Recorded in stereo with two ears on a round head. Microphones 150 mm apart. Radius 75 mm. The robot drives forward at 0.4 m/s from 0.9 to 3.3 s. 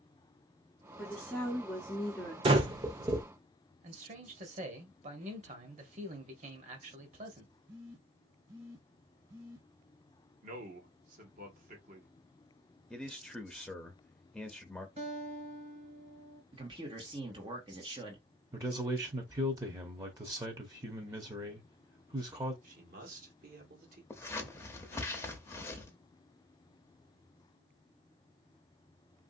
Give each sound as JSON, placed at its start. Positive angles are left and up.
{"t": 1.0, "sound": "a woman speaking", "side_deg": 5, "distance_m": 1.3}
{"t": 2.5, "sound": "breathing", "side_deg": -35, "distance_m": 0.6}
{"t": 3.8, "sound": "a man speaking", "side_deg": -45, "distance_m": 0.9}
{"t": 7.7, "sound": "a phone buzzing", "side_deg": -20, "distance_m": 0.7}
{"t": 10.4, "sound": "a man speaking", "side_deg": -50, "distance_m": 1.1}
{"t": 12.9, "sound": "a man speaking", "side_deg": 5, "distance_m": 0.6}
{"t": 15.0, "sound": "a guitar", "side_deg": -40, "distance_m": 0.9}
{"t": 16.5, "sound": "a man speaking", "side_deg": -30, "distance_m": 1.7}
{"t": 18.5, "sound": "a man speaking", "side_deg": -20, "distance_m": 0.7}
{"t": 22.6, "sound": "a man speaking", "side_deg": -55, "distance_m": 1.4}
{"t": 24.1, "sound": "scissors", "side_deg": 15, "distance_m": 0.7}